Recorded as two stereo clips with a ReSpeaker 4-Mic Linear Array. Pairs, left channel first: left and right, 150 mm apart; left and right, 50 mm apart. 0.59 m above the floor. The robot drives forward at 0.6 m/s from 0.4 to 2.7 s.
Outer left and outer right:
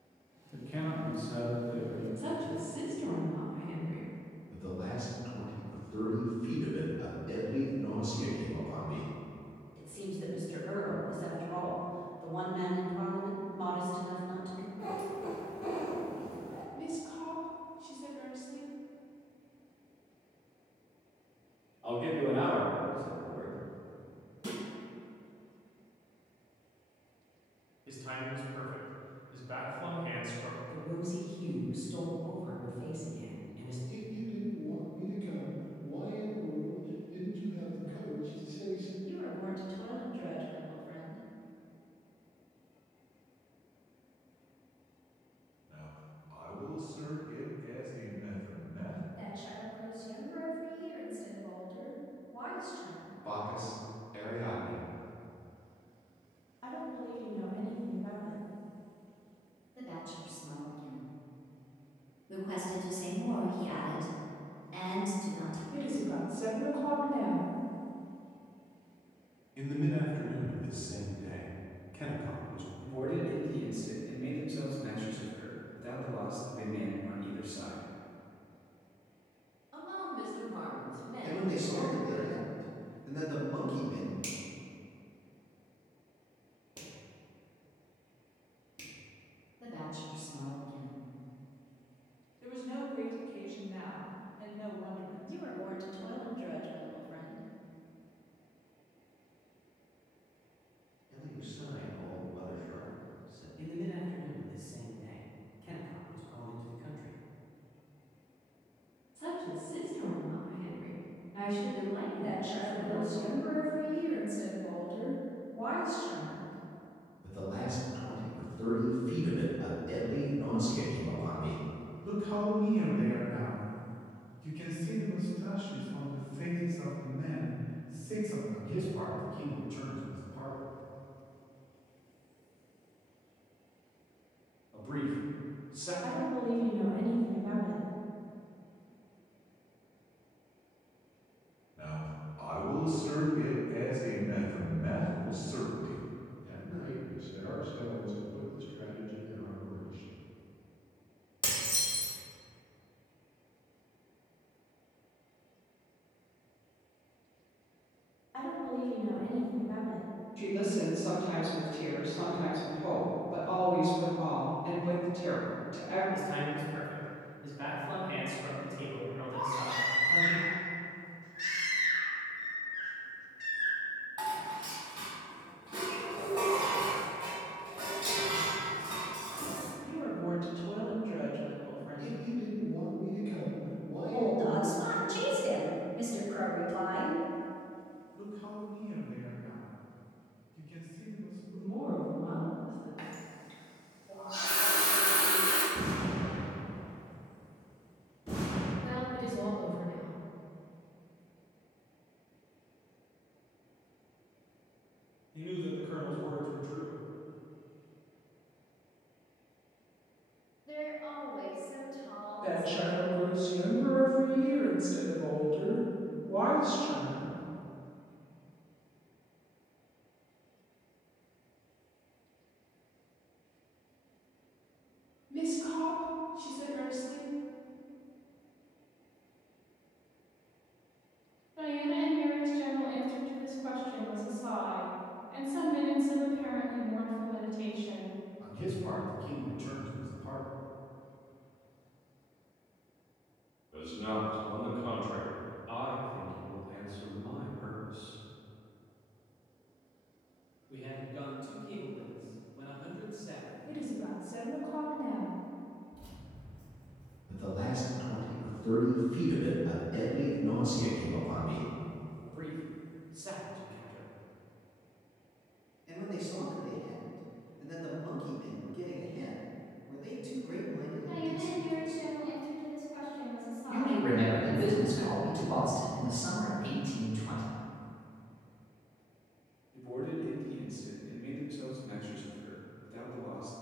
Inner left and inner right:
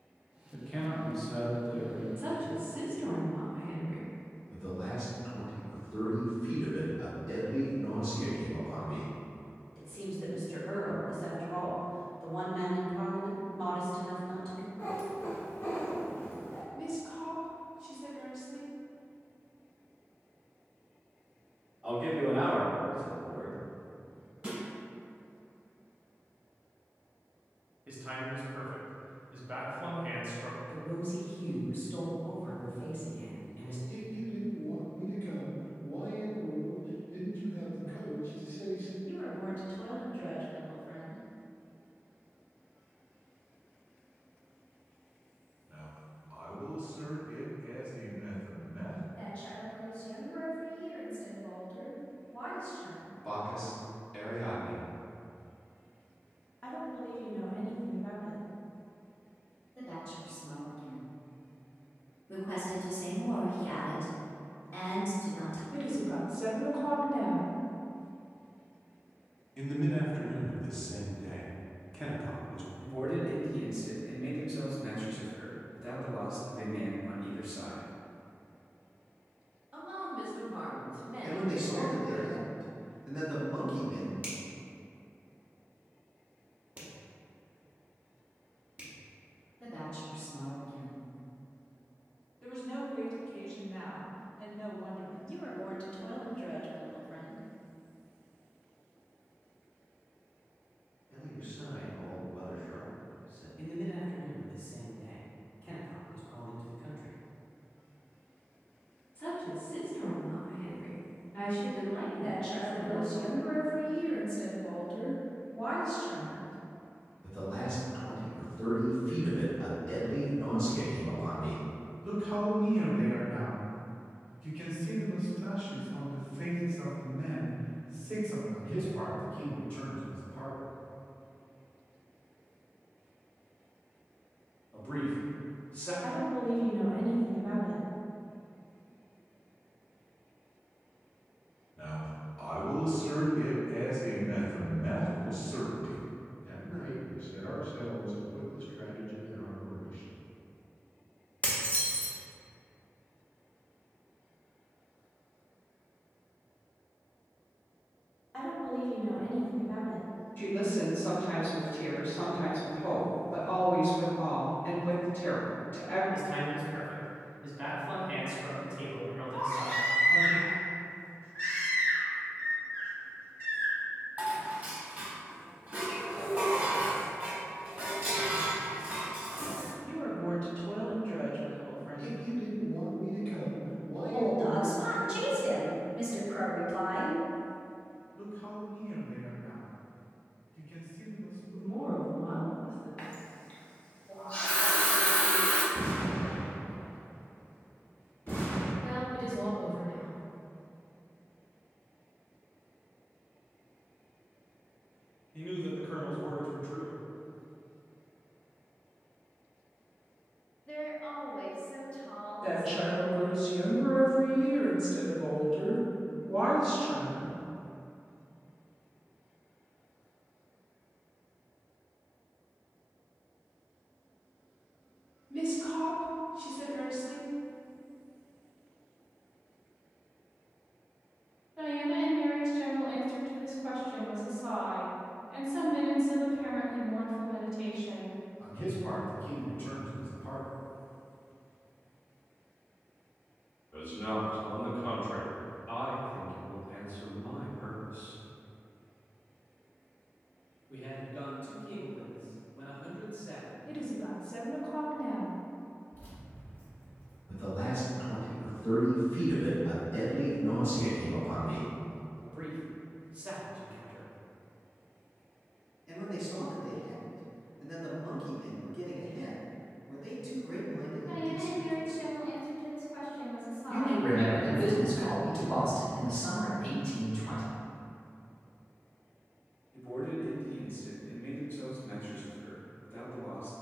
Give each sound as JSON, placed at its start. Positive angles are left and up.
{"t": 0.5, "sound": "a man speaking", "side_deg": 15, "distance_m": 0.6}
{"t": 2.2, "sound": "a woman speaking", "side_deg": -40, "distance_m": 0.7}
{"t": 4.5, "sound": "a man speaking", "side_deg": 5, "distance_m": 1.4}
{"t": 9.8, "sound": "a woman speaking", "side_deg": 10, "distance_m": 1.5}
{"t": 14.8, "sound": "a cat meowing", "side_deg": 85, "distance_m": 0.9}
{"t": 16.7, "sound": "a woman speaking", "side_deg": 0, "distance_m": 1.7}
{"t": 21.8, "sound": "a man speaking", "side_deg": -5, "distance_m": 1.7}
{"t": 24.4, "sound": "a snare drum", "side_deg": -25, "distance_m": 1.4}
{"t": 27.9, "sound": "a man speaking", "side_deg": -35, "distance_m": 0.7}
{"t": 30.7, "sound": "a woman speaking", "side_deg": 40, "distance_m": 1.2}
{"t": 33.9, "sound": "a man speaking", "side_deg": 55, "distance_m": 1.5}
{"t": 39.0, "sound": "a woman speaking", "side_deg": 40, "distance_m": 1.5}
{"t": 45.7, "sound": "a man speaking", "side_deg": -30, "distance_m": 0.9}
{"t": 49.2, "sound": "a woman speaking", "side_deg": 30, "distance_m": 1.0}
{"t": 53.2, "sound": "a man speaking", "side_deg": 10, "distance_m": 0.9}
{"t": 56.6, "sound": "a woman speaking", "side_deg": 30, "distance_m": 0.7}
{"t": 59.8, "sound": "a woman speaking", "side_deg": 15, "distance_m": 2.0}
{"t": 62.3, "sound": "a woman speaking", "side_deg": 60, "distance_m": 1.1}
{"t": 65.7, "sound": "a woman speaking", "side_deg": -15, "distance_m": 0.8}
{"t": 69.6, "sound": "a man speaking", "side_deg": 10, "distance_m": 0.6}
{"t": 72.8, "sound": "a man speaking", "side_deg": -10, "distance_m": 1.8}
{"t": 79.7, "sound": "a woman speaking", "side_deg": -25, "distance_m": 0.8}
{"t": 81.2, "sound": "a man speaking", "side_deg": -20, "distance_m": 1.0}
{"t": 84.2, "sound": "a finger snap", "side_deg": -30, "distance_m": 0.9}
{"t": 89.6, "sound": "a woman speaking", "side_deg": 20, "distance_m": 1.0}
{"t": 92.4, "sound": "a woman speaking", "side_deg": 15, "distance_m": 1.0}
{"t": 95.3, "sound": "a woman speaking", "side_deg": 25, "distance_m": 0.6}
{"t": 101.1, "sound": "a man speaking", "side_deg": 35, "distance_m": 1.4}
{"t": 103.6, "sound": "a man speaking", "side_deg": 25, "distance_m": 1.2}
{"t": 109.2, "sound": "a woman speaking", "side_deg": 35, "distance_m": 1.5}
{"t": 112.2, "sound": "a woman speaking", "side_deg": 15, "distance_m": 1.1}
{"t": 117.2, "sound": "a man speaking", "side_deg": 15, "distance_m": 1.6}
{"t": 122.0, "sound": "a man speaking", "side_deg": 5, "distance_m": 1.5}
{"t": 128.5, "sound": "a man speaking", "side_deg": 30, "distance_m": 1.9}
{"t": 134.7, "sound": "a man speaking", "side_deg": 35, "distance_m": 0.9}
{"t": 136.0, "sound": "a woman speaking", "side_deg": -30, "distance_m": 0.7}
{"t": 141.8, "sound": "a man speaking", "side_deg": 10, "distance_m": 0.7}
{"t": 146.4, "sound": "a man speaking", "side_deg": 35, "distance_m": 1.0}
{"t": 151.4, "sound": "dishes clattering", "side_deg": 30, "distance_m": 0.5}
{"t": 158.3, "sound": "a woman speaking", "side_deg": 10, "distance_m": 1.3}
{"t": 160.4, "sound": "a woman speaking", "side_deg": 40, "distance_m": 0.9}
{"t": 166.1, "sound": "a man speaking", "side_deg": -20, "distance_m": 1.0}
{"t": 169.3, "sound": "a baby crying", "side_deg": 50, "distance_m": 1.4}
{"t": 174.2, "sound": "dishes clattering", "side_deg": -30, "distance_m": 0.7}
{"t": 179.8, "sound": "a woman speaking", "side_deg": 20, "distance_m": 1.8}
{"t": 182.0, "sound": "a man speaking", "side_deg": 20, "distance_m": 1.6}
{"t": 184.1, "sound": "a woman speaking", "side_deg": -20, "distance_m": 1.1}
{"t": 188.1, "sound": "a man speaking", "side_deg": 35, "distance_m": 1.7}
{"t": 191.5, "sound": "a woman speaking", "side_deg": 35, "distance_m": 1.5}
{"t": 193.0, "sound": "a running tap", "side_deg": 25, "distance_m": 0.6}
{"t": 195.7, "sound": "an explosion", "side_deg": 40, "distance_m": 1.6}
{"t": 198.8, "sound": "a woman speaking", "side_deg": 25, "distance_m": 1.1}
{"t": 205.3, "sound": "a man speaking", "side_deg": 30, "distance_m": 0.7}
{"t": 210.7, "sound": "a woman speaking", "side_deg": 25, "distance_m": 0.6}
{"t": 212.4, "sound": "a woman speaking", "side_deg": -5, "distance_m": 0.7}
{"t": 225.3, "sound": "a woman speaking", "side_deg": -15, "distance_m": 2.0}
{"t": 231.6, "sound": "a woman speaking", "side_deg": -10, "distance_m": 1.3}
{"t": 238.4, "sound": "a man speaking", "side_deg": 45, "distance_m": 1.1}
{"t": 243.7, "sound": "a man speaking", "side_deg": 50, "distance_m": 1.2}
{"t": 250.7, "sound": "a man speaking", "side_deg": 35, "distance_m": 0.9}
{"t": 253.7, "sound": "a woman speaking", "side_deg": 20, "distance_m": 0.6}
{"t": 255.9, "sound": "keys jangling", "side_deg": 40, "distance_m": 1.1}
{"t": 257.3, "sound": "a man speaking", "side_deg": 50, "distance_m": 1.8}
{"t": 262.2, "sound": "a man speaking", "side_deg": -25, "distance_m": 0.6}
{"t": 265.9, "sound": "a man speaking", "side_deg": 0, "distance_m": 1.1}
{"t": 271.1, "sound": "a woman speaking", "side_deg": 45, "distance_m": 1.6}
{"t": 273.7, "sound": "a man speaking", "side_deg": 15, "distance_m": 1.6}
{"t": 279.7, "sound": "a man speaking", "side_deg": 50, "distance_m": 1.0}